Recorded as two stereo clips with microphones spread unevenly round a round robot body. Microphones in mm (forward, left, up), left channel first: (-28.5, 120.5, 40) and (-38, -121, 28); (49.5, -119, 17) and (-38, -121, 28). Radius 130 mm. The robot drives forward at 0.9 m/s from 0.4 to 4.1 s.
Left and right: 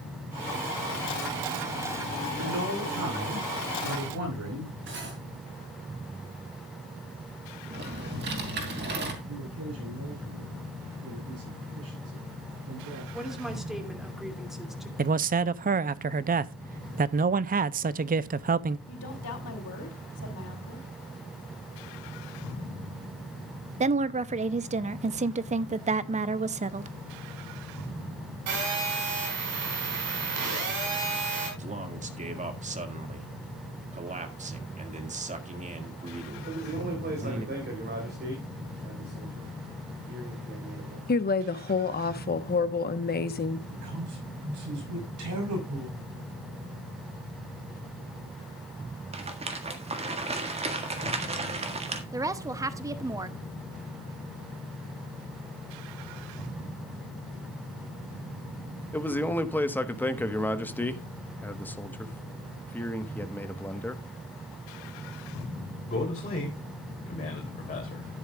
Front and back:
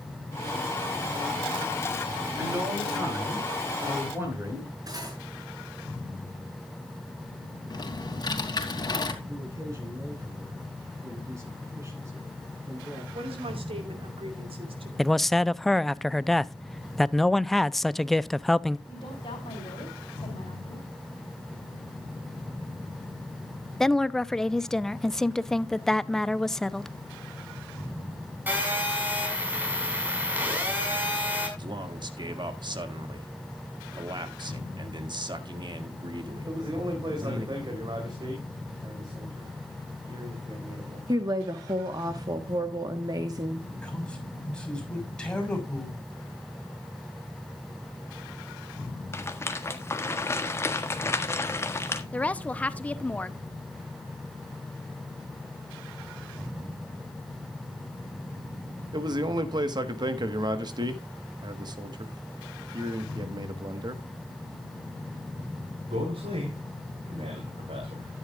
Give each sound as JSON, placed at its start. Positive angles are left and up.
{"t": 2.4, "sound": "a man speaking", "azimuth_deg": -105, "distance_m": 9.5}
{"t": 4.9, "sound": "cutlery clinking", "azimuth_deg": -135, "distance_m": 5.0}
{"t": 7.7, "sound": "typing on a keyboard", "azimuth_deg": -40, "distance_m": 3.0}
{"t": 9.2, "sound": "a man speaking", "azimuth_deg": -120, "distance_m": 9.5}
{"t": 13.1, "sound": "a woman speaking", "azimuth_deg": 180, "distance_m": 2.5}
{"t": 15.0, "sound": "a man speaking", "azimuth_deg": -75, "distance_m": 0.6}
{"t": 18.9, "sound": "a woman speaking", "azimuth_deg": 55, "distance_m": 4.0}
{"t": 23.8, "sound": "a woman speaking", "azimuth_deg": -70, "distance_m": 0.7}
{"t": 28.5, "sound": "a phone buzzing", "azimuth_deg": -110, "distance_m": 6.0}
{"t": 31.6, "sound": "a man speaking", "azimuth_deg": -150, "distance_m": 2.0}
{"t": 36.5, "sound": "a man speaking", "azimuth_deg": -140, "distance_m": 3.5}
{"t": 41.1, "sound": "a woman speaking", "azimuth_deg": 130, "distance_m": 1.1}
{"t": 43.7, "sound": "a man speaking", "azimuth_deg": -75, "distance_m": 6.0}
{"t": 49.1, "sound": "a rattle", "azimuth_deg": -40, "distance_m": 1.6}
{"t": 52.1, "sound": "a woman speaking", "azimuth_deg": -35, "distance_m": 0.7}
{"t": 58.9, "sound": "a man speaking", "azimuth_deg": 170, "distance_m": 1.2}
{"t": 65.9, "sound": "a man speaking", "azimuth_deg": 150, "distance_m": 3.5}